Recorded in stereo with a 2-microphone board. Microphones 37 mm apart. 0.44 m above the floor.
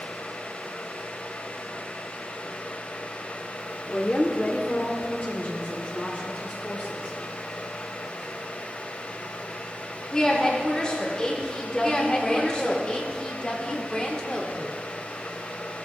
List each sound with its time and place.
3.9 s a woman speaking: 25° left (ahead or behind), 0.9 m; by 7.2 s 40° left (ahead or behind), 2 m
10.1 s a woman speaking: 20° left (ahead or behind), 1.5 m
11.8 s a woman speaking: 25° left (ahead or behind), 1.0 m